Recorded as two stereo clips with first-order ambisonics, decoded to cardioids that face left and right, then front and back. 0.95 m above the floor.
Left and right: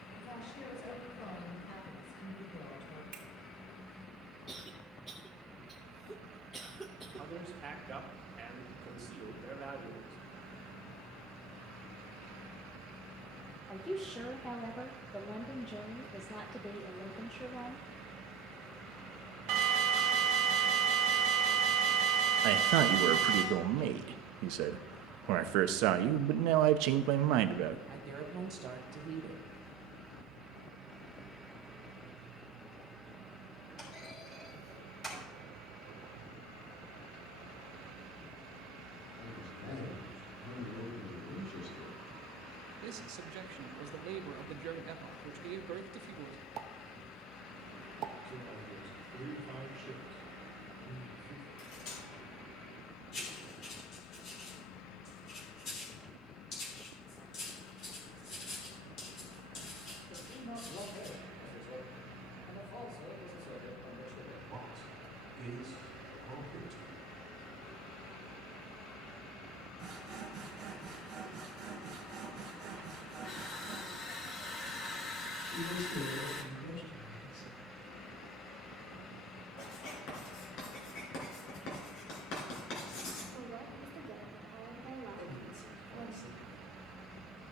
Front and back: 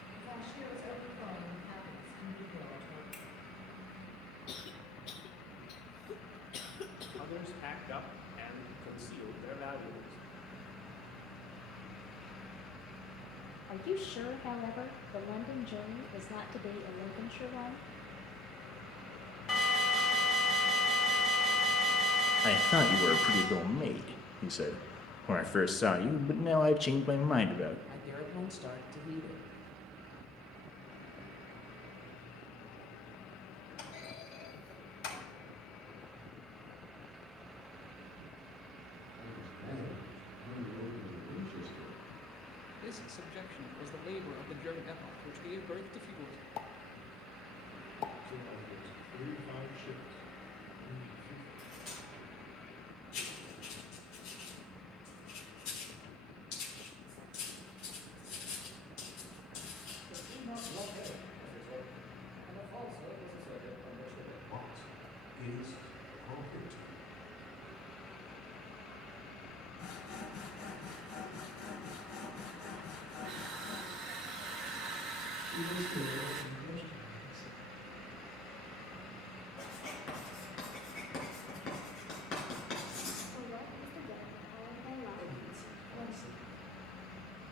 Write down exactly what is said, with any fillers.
Cashiers overflowing habits can be built. Others packed up and concealed their valuables. Are you sure, however, the London journey is not to be a Lincolnshire one? 'I thought you were a pretty little maid,' he said, 'when I first saw you, but now I've changed my mind about it.' I thereupon started to lead it. This subjection was the labor of the German epoch, which gave birth to feudalism. thirty-five ships.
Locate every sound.
0.1 s a woman speaking: 40° left, 4 m
3.1 s a finger snap: 90° right, 1.8 m
4.5 s a cough: 5° right, 0.7 m
7.2 s a man speaking: 20° right, 1.3 m
13.7 s a woman speaking: 10° left, 0.6 m
19.5 s an alarm: 70° right, 2.5 m
22.4 s a man speaking: 75° right, 0.5 m
27.9 s a woman speaking: 55° right, 1.1 m
33.8 s a clunk: 15° left, 5 m
39.2 s a man speaking: 115° left, 4 m
42.8 s a man speaking: 65° right, 0.8 m
46.6 s a pop: 45° right, 0.6 m
48.2 s a man speaking: 20° right, 2 m
51.6 s cutlery clinking: 80° left, 4.5 m
53.1 s writing: 25° left, 3.5 m
60.1 s a man speaking: 120° left, 3.5 m
64.4 s a man speaking: 25° right, 3 m
69.8 s sawing: 35° right, 1.9 m
73.2 s crushing: 150° left, 1.3 m
75.4 s a man speaking: 120° left, 4 m
79.6 s writing: 55° left, 3.5 m
83.3 s a woman speaking: 40° right, 2.5 m
85.2 s a man speaking: 100° left, 4 m